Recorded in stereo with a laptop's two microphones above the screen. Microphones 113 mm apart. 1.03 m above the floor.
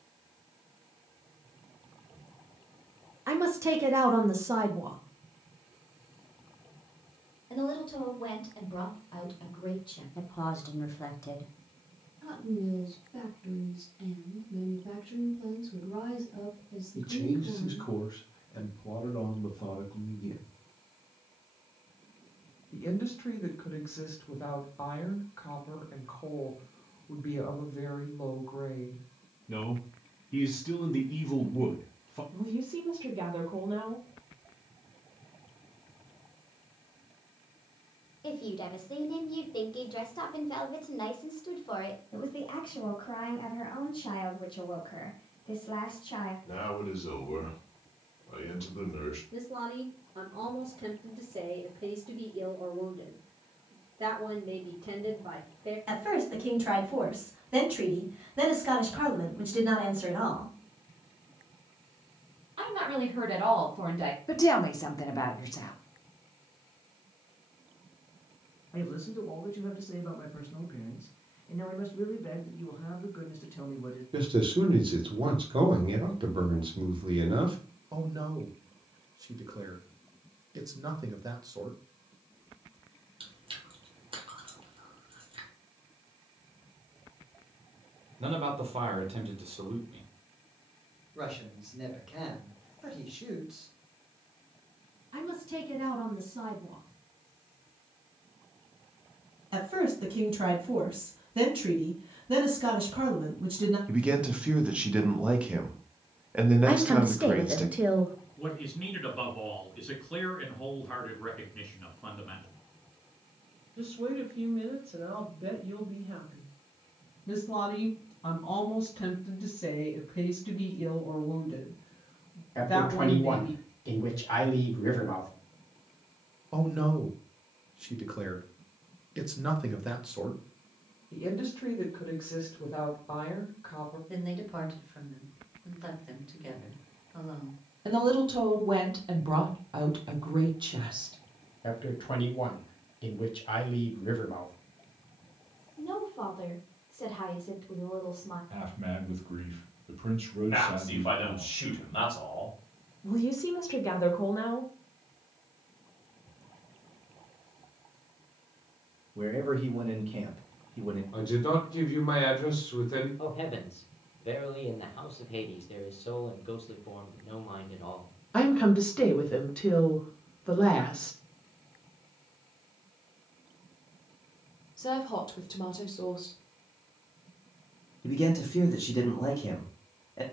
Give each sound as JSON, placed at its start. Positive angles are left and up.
{"t": 3.3, "sound": "a woman speaking", "side_deg": -25, "distance_m": 0.5}
{"t": 7.5, "sound": "a woman speaking", "side_deg": 45, "distance_m": 1.1}
{"t": 10.2, "sound": "a woman speaking", "side_deg": 25, "distance_m": 0.6}
{"t": 12.2, "sound": "a woman speaking", "side_deg": -5, "distance_m": 1.5}
{"t": 16.9, "sound": "a man speaking", "side_deg": 35, "distance_m": 0.5}
{"t": 22.7, "sound": "a woman speaking", "side_deg": 25, "distance_m": 0.7}
{"t": 29.5, "sound": "a man speaking", "side_deg": 20, "distance_m": 1.1}
{"t": 32.3, "sound": "a woman speaking", "side_deg": -45, "distance_m": 0.8}
{"t": 38.2, "sound": "a woman speaking", "side_deg": 40, "distance_m": 0.7}
{"t": 42.1, "sound": "a woman speaking", "side_deg": 45, "distance_m": 1.1}
{"t": 46.5, "sound": "a man speaking", "side_deg": 65, "distance_m": 0.8}
{"t": 49.3, "sound": "a woman speaking", "side_deg": -55, "distance_m": 1.1}
{"t": 55.9, "sound": "a woman speaking", "side_deg": -15, "distance_m": 1.2}
{"t": 62.6, "sound": "a woman speaking", "side_deg": -50, "distance_m": 1.5}
{"t": 64.3, "sound": "a woman speaking", "side_deg": 35, "distance_m": 0.6}
{"t": 68.7, "sound": "a man speaking", "side_deg": 20, "distance_m": 1.2}
{"t": 74.1, "sound": "a man speaking", "side_deg": -50, "distance_m": 0.6}
{"t": 77.9, "sound": "a man speaking", "side_deg": -35, "distance_m": 0.7}
{"t": 83.2, "sound": "chewing", "side_deg": -50, "distance_m": 0.7}
{"t": 88.2, "sound": "a man speaking", "side_deg": -65, "distance_m": 0.7}
{"t": 91.2, "sound": "a man speaking", "side_deg": -5, "distance_m": 0.9}
{"t": 95.1, "sound": "a woman speaking", "side_deg": -50, "distance_m": 1.7}
{"t": 99.5, "sound": "a woman speaking", "side_deg": -50, "distance_m": 1.7}
{"t": 103.9, "sound": "a man speaking", "side_deg": -10, "distance_m": 0.5}
{"t": 106.7, "sound": "a woman speaking", "side_deg": -15, "distance_m": 0.7}
{"t": 108.4, "sound": "a man speaking", "side_deg": 5, "distance_m": 1.6}
{"t": 113.8, "sound": "a woman speaking", "side_deg": -55, "distance_m": 0.8}
{"t": 117.3, "sound": "a woman speaking", "side_deg": 50, "distance_m": 1.5}
{"t": 122.5, "sound": "a man speaking", "side_deg": 35, "distance_m": 1.4}
{"t": 126.5, "sound": "a man speaking", "side_deg": -5, "distance_m": 0.7}
{"t": 131.1, "sound": "a woman speaking", "side_deg": 45, "distance_m": 1.0}
{"t": 134.1, "sound": "a woman speaking", "side_deg": -10, "distance_m": 1.5}
{"t": 137.8, "sound": "a woman speaking", "side_deg": -45, "distance_m": 0.7}
{"t": 141.6, "sound": "a man speaking", "side_deg": 50, "distance_m": 0.8}
{"t": 145.8, "sound": "a woman speaking", "side_deg": 25, "distance_m": 0.9}
{"t": 148.5, "sound": "a man speaking", "side_deg": -65, "distance_m": 0.8}
{"t": 150.5, "sound": "a man speaking", "side_deg": 50, "distance_m": 1.3}
{"t": 153.0, "sound": "a woman speaking", "side_deg": 30, "distance_m": 0.6}
{"t": 159.2, "sound": "a man speaking", "side_deg": -65, "distance_m": 1.1}
{"t": 161.1, "sound": "a man speaking", "side_deg": 40, "distance_m": 0.9}
{"t": 163.2, "sound": "a man speaking", "side_deg": 70, "distance_m": 0.7}
{"t": 168.3, "sound": "a woman speaking", "side_deg": 10, "distance_m": 0.6}
{"t": 174.8, "sound": "a woman speaking", "side_deg": 40, "distance_m": 0.7}
{"t": 178.0, "sound": "a man speaking", "side_deg": 30, "distance_m": 0.6}